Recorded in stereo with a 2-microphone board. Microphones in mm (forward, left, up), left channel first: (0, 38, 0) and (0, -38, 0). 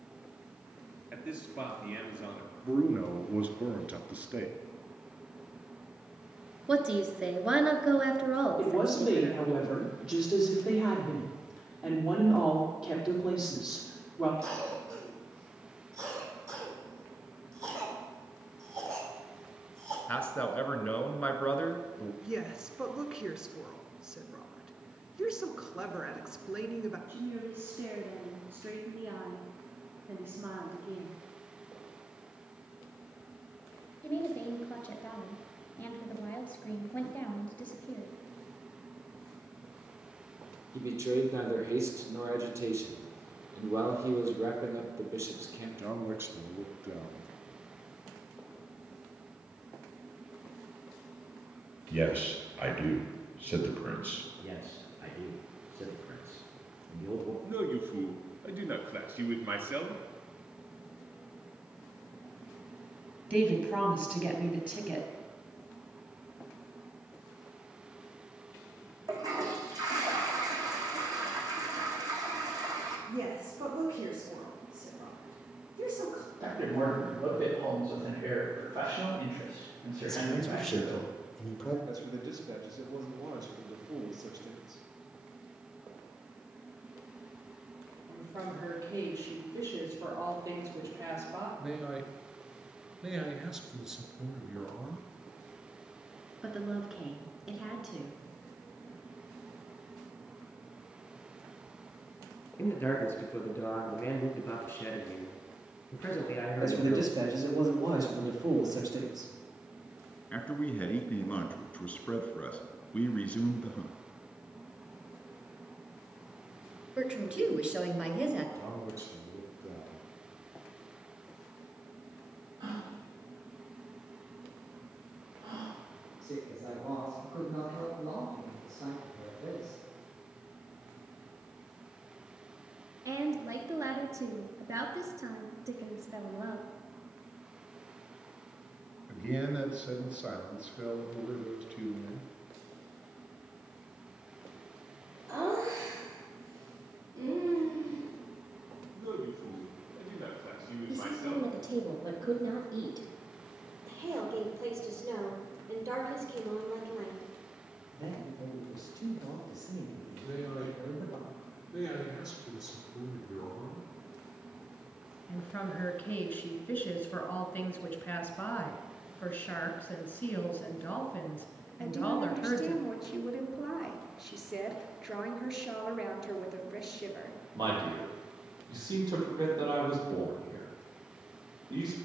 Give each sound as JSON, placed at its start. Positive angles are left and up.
{"t": 1.1, "sound": "a man speaking", "side_deg": -15, "distance_m": 2.5}
{"t": 2.6, "sound": "a man speaking", "side_deg": -20, "distance_m": 1.2}
{"t": 6.7, "sound": "a woman speaking", "side_deg": -10, "distance_m": 1.3}
{"t": 8.6, "sound": "a woman speaking", "side_deg": -10, "distance_m": 5.0}
{"t": 14.4, "sound": "a cough", "side_deg": -45, "distance_m": 4.5}
{"t": 20.1, "sound": "a man speaking", "side_deg": 20, "distance_m": 1.1}
{"t": 22.2, "sound": "a woman speaking", "side_deg": -10, "distance_m": 1.1}
{"t": 27.1, "sound": "a woman speaking", "side_deg": -30, "distance_m": 1.6}
{"t": 34.0, "sound": "a woman speaking", "side_deg": 20, "distance_m": 1.9}
{"t": 40.7, "sound": "a man speaking", "side_deg": -40, "distance_m": 2.5}
{"t": 45.8, "sound": "a man speaking", "side_deg": -30, "distance_m": 1.2}
{"t": 51.9, "sound": "a man speaking", "side_deg": -25, "distance_m": 2.5}
{"t": 54.4, "sound": "a man speaking", "side_deg": -35, "distance_m": 1.7}
{"t": 57.4, "sound": "a man speaking", "side_deg": -25, "distance_m": 1.4}
{"t": 63.3, "sound": "a woman speaking", "side_deg": -20, "distance_m": 2.5}
{"t": 69.1, "sound": "a toilet flushing", "side_deg": -55, "distance_m": 2.0}
{"t": 73.1, "sound": "a woman speaking", "side_deg": -80, "distance_m": 6.0}
{"t": 76.4, "sound": "a man speaking", "side_deg": -65, "distance_m": 6.0}
{"t": 80.0, "sound": "a man speaking", "side_deg": 10, "distance_m": 3.0}
{"t": 81.9, "sound": "a man speaking", "side_deg": -55, "distance_m": 2.5}
{"t": 88.1, "sound": "a woman speaking", "side_deg": -55, "distance_m": 4.0}
{"t": 91.6, "sound": "a man speaking", "side_deg": -10, "distance_m": 1.3}
{"t": 96.4, "sound": "a woman speaking", "side_deg": -5, "distance_m": 1.2}
{"t": 102.6, "sound": "a man speaking", "side_deg": 30, "distance_m": 2.0}
{"t": 106.6, "sound": "a man speaking", "side_deg": -60, "distance_m": 2.5}
{"t": 110.3, "sound": "a man speaking", "side_deg": 20, "distance_m": 1.1}
{"t": 117.0, "sound": "a woman speaking", "side_deg": -15, "distance_m": 1.6}
{"t": 118.5, "sound": "a man speaking", "side_deg": -50, "distance_m": 4.0}
{"t": 122.6, "sound": "a gasp", "side_deg": -80, "distance_m": 5.5}
{"t": 126.2, "sound": "a man speaking", "side_deg": -45, "distance_m": 5.0}
{"t": 133.1, "sound": "a woman speaking", "side_deg": -40, "distance_m": 1.7}
{"t": 139.1, "sound": "a man speaking", "side_deg": -15, "distance_m": 1.7}
{"t": 145.3, "sound": "laughter", "side_deg": -45, "distance_m": 2.5}
{"t": 148.9, "sound": "a man speaking", "side_deg": -70, "distance_m": 5.0}
{"t": 150.9, "sound": "a woman speaking", "side_deg": -60, "distance_m": 3.0}
{"t": 153.9, "sound": "a woman speaking", "side_deg": -40, "distance_m": 3.0}
{"t": 157.9, "sound": "a man speaking", "side_deg": -60, "distance_m": 3.0}
{"t": 160.2, "sound": "a man speaking", "side_deg": -10, "distance_m": 5.0}
{"t": 165.3, "sound": "a woman speaking", "side_deg": 25, "distance_m": 1.3}
{"t": 171.8, "sound": "a woman speaking", "side_deg": -5, "distance_m": 1.9}
{"t": 177.6, "sound": "a man speaking", "side_deg": -65, "distance_m": 4.5}